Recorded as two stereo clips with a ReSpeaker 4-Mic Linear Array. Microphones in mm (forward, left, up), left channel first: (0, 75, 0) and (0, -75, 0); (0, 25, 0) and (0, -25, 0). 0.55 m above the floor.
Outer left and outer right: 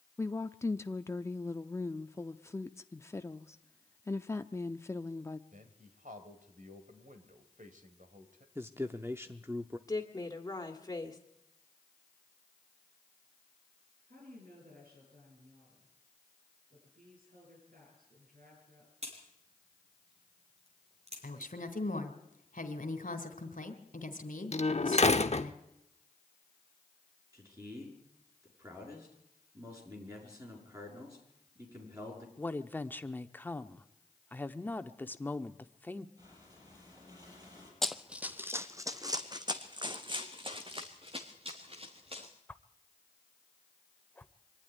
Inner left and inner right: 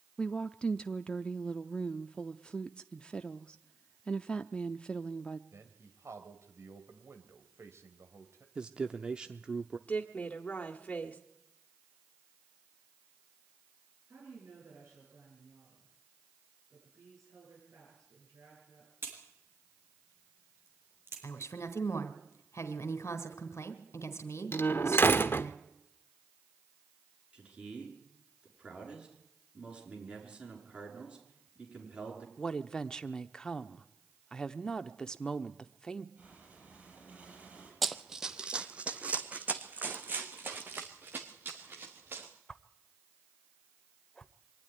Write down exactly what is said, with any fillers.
We walked into a dirty little room full of flutes and fiddles, and a fat man fiddling by. Then he hobbled to the open window facing the hotel. His divination drew breath. Dick made a wry face. How do you know that I shall die in love? But the bees held her fast and dragged her up. I wish for nothing more. Have you any cause of complaint against me? Should he, the proudest, most magnificent of cardinals, be compelled to... What adventure may come? I have not at this moment the faint...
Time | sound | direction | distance
0.2 | a woman speaking | 20° left (ahead or behind) | 0.6 m
5.5 | a man speaking | 60° right (ahead or behind) | 2.5 m
8.6 | a man speaking | 15° right (ahead or behind) | 0.8 m
9.9 | a woman speaking | 25° left (ahead or behind) | 1.8 m
14.1 | a woman speaking | 80° right | 9 m
19.0 | a crack | 45° right (ahead or behind) | 5 m
21.2 | a woman speaking | 65° left (ahead or behind) | 2.5 m
24.5 | a door slam | 45° left (ahead or behind) | 0.9 m
27.3 | a man speaking | 25° right (ahead or behind) | 6.5 m
32.4 | a woman speaking | 15° left (ahead or behind) | 0.9 m
36.2 | breathing | 25° right (ahead or behind) | 9 m
37.8 | running footsteps | centre (ahead or behind) | 0.8 m
42.5 | a whoosh | 10° left (ahead or behind) | 0.7 m